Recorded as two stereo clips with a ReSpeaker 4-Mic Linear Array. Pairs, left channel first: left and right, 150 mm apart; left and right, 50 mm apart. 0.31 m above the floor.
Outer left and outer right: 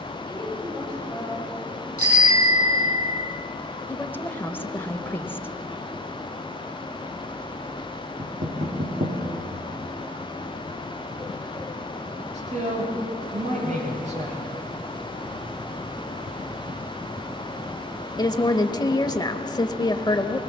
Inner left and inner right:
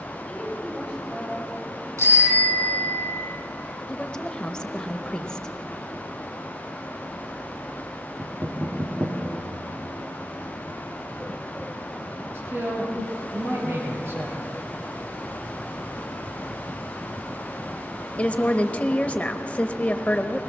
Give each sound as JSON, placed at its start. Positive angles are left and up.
{"t": 0.3, "sound": "a woman speaking", "side_deg": 15, "distance_m": 9.0}
{"t": 2.0, "sound": "a bicycle bell", "side_deg": -80, "distance_m": 7.0}
{"t": 3.9, "sound": "a woman speaking", "side_deg": 15, "distance_m": 1.1}
{"t": 8.2, "sound": "knocking", "side_deg": -65, "distance_m": 3.0}
{"t": 12.3, "sound": "a man speaking", "side_deg": -50, "distance_m": 6.5}
{"t": 18.2, "sound": "a woman speaking", "side_deg": 30, "distance_m": 1.0}